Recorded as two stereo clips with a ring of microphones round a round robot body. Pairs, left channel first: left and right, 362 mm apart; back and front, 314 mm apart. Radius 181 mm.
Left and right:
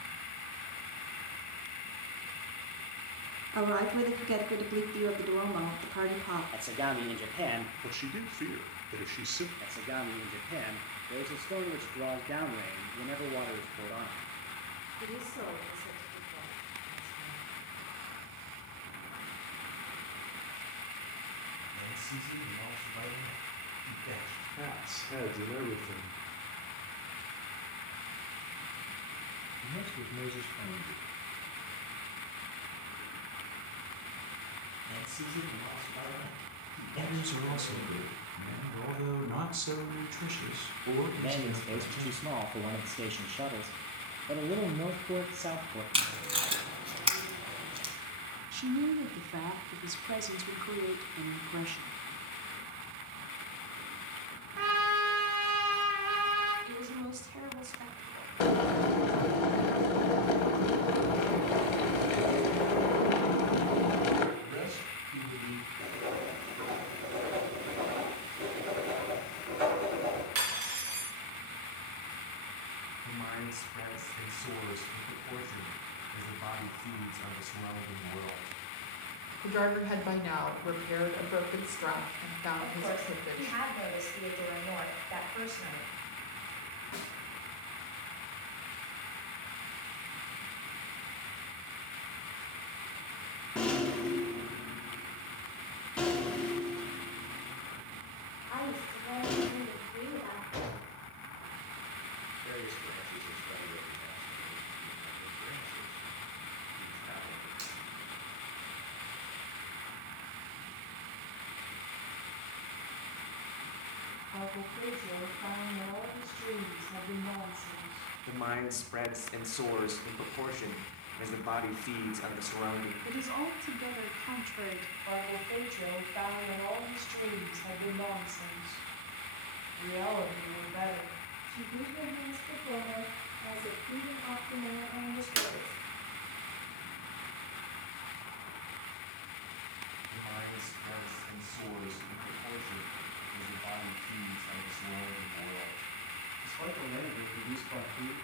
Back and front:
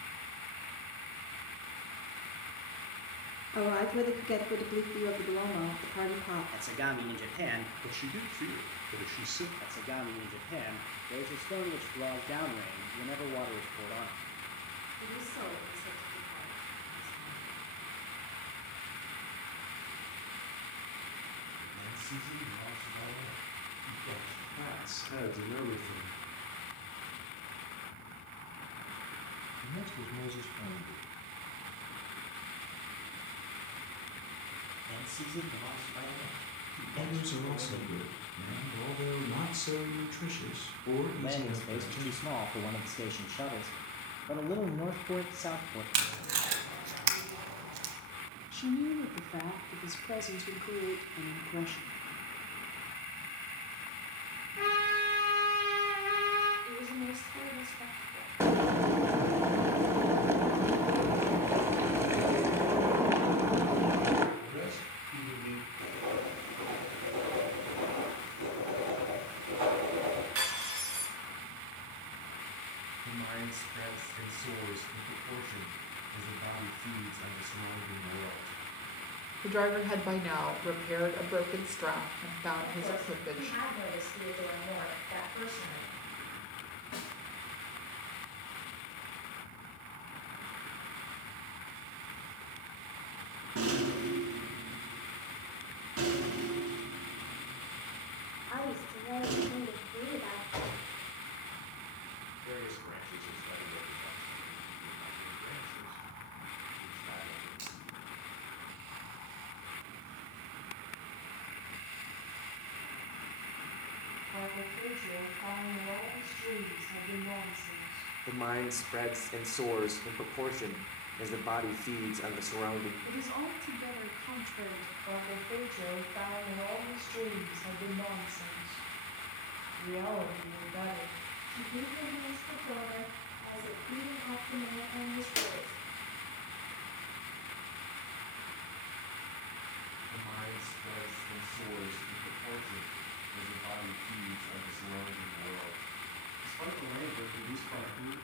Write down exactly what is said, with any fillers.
Arrived where they could get a good oblique view of the Duomo, the party hop. Etsugami in Japan. But she did fear that if she sipped Etsugami in Japan, there is a stone which draws down rain whenever water is poured on. It is so, he said to the party. Hats, heads, and everything. And that's what Moses found it. Lemons are also good, and although not so nutritious or easy. Landing space was too small for one of the station shuttles, but a little Northport, Southport. She knew that the fact that his presence would create an impression. It was the most terrible spectacle. Spreads and soars in proportion as the body feeds on the surrounding world. The driver had by now repaired a broken strap and found his equipage. He had noticed Theodore North that first night. I used to write a kind of read about it. Various branches of study of the branches. Like a creature finding all his trees have been monsters. The mind spreads and soars in proportion as the body feeds on the surrounding. It is altogether contrary to like a creature finding all his trees have been monsters. Reality were better. She used her hands for donor as it even off the man on his face. The mind spreads and soars in proportion as the body feeds on the surrounding world. Despite the labor, these food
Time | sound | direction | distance
3.5 | a woman speaking | 125° right | 0.9 m
6.5 | a man speaking | 25° right | 1.0 m
7.8 | a man speaking | 40° right | 1.0 m
9.6 | a man speaking | 130° right | 0.6 m
15.0 | a woman speaking | 155° left | 4 m
21.7 | a man speaking | 45° right | 2 m
24.6 | a man speaking | straight behind | 1.3 m
29.6 | a man speaking | 165° left | 3.5 m
34.9 | a man speaking | 165° left | 4 m
37.0 | a man speaking | 125° right | 1.9 m
41.2 | a man speaking | 125° right | 0.8 m
45.9 | tape being pulled | 15° right | 1.3 m
48.5 | a woman speaking | 120° right | 1.0 m
54.6 | a trumpet | 115° right | 2 m
56.6 | a woman speaking | 75° right | 1.5 m
58.4 | boiling | 80° left | 1.5 m
64.4 | a man speaking | 70° right | 3.5 m
65.8 | writing | 25° right | 6.5 m
70.3 | cutlery clinking | 55° right | 4 m
73.0 | a man speaking | 55° left | 2 m
79.4 | a woman speaking | 85° left | 1.7 m
82.6 | a woman speaking | 110° right | 2.5 m
86.9 | a snare drum | 130° left | 4 m
93.5 | a rattle | 5° left | 1.1 m
98.5 | a woman speaking | 110° left | 2.5 m
100.5 | a drawer | 170° right | 4 m
102.4 | a man speaking | 35° right | 7 m
107.6 | a finger snap | 60° right | 5 m
114.3 | a woman speaking | 15° right | 6 m
118.3 | a man speaking | 100° left | 1.7 m
123.0 | a woman speaking | 40° right | 1.1 m
125.0 | a woman speaking | 75° right | 2.5 m
131.5 | a woman speaking | 55° right | 7.5 m
135.4 | a clap | 125° right | 0.9 m
140.1 | a man speaking | 70° right | 3.5 m
146.4 | a man speaking | 15° right | 4.5 m